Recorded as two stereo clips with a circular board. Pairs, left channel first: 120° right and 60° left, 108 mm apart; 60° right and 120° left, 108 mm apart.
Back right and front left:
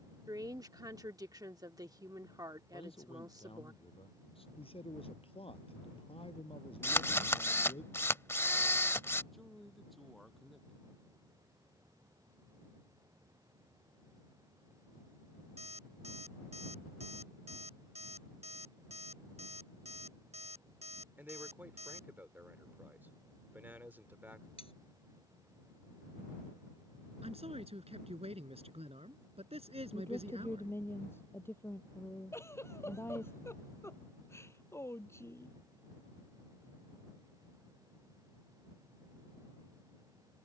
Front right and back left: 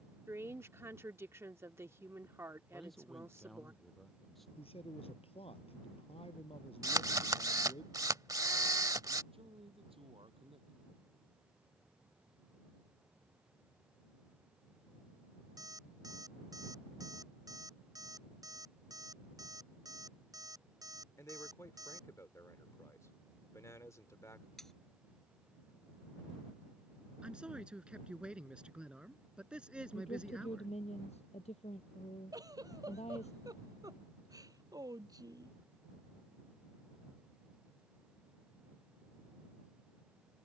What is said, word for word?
strange contradictions of the human heart at its most sublime. He said it was a plot to deprive him of his living. Join the two are connected. And they were quite frank about their enterprise. Bananas and tobacco. I'm sorry to have kept you waiting, Mister Glenarm, but this is my busy hour. You drifted your dominions a different way, and I... Oh, gee.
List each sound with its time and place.
0.3 s a woman speaking: 70° left
2.7 s a man speaking: 150° right
4.6 s a man speaking: 90° right
6.8 s a drill: 175° left
9.3 s a man speaking: 150° left
15.6 s an alarm clock: 65° left
21.2 s a man speaking: 5° right
24.6 s cutlery clinking: 145° right
27.2 s a man speaking: 40° left
29.9 s a woman speaking: 50° right
32.3 s a giggle: 175° left